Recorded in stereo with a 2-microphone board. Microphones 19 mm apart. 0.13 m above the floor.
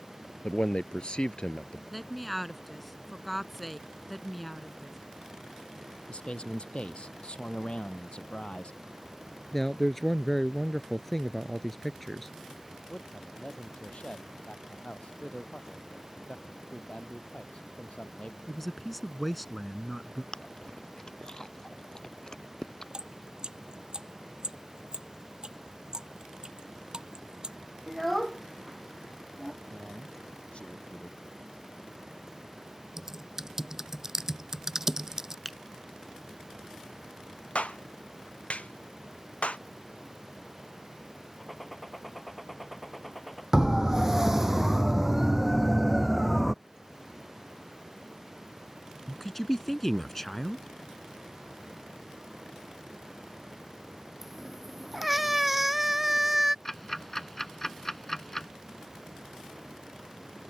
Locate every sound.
0.4 s a man speaking: 50° left (ahead or behind)
1.9 s a woman speaking: 5° left (ahead or behind)
6.1 s a man speaking: 55° left (ahead or behind)
9.5 s a man speaking: 20° left (ahead or behind)
12.9 s a man speaking: 70° left (ahead or behind)
18.5 s a man speaking: 10° left (ahead or behind)
20.3 s chewing: 30° left (ahead or behind)
22.9 s dripping: 40° right (ahead or behind)
27.9 s a child speaking: 5° left (ahead or behind)
29.6 s a man speaking: 55° left (ahead or behind)
33.0 s typing on a keyboard: 25° right (ahead or behind)
35.5 s a finger snap: centre (ahead or behind)
37.5 s a clap: 85° left
41.4 s a gunshot: 10° left (ahead or behind)
43.5 s a siren: 25° right (ahead or behind); by 46.5 s 10° right (ahead or behind)
49.1 s a woman speaking: 15° left (ahead or behind)
54.2 s a cat meowing: 10° right (ahead or behind)
56.6 s ticking: 20° left (ahead or behind)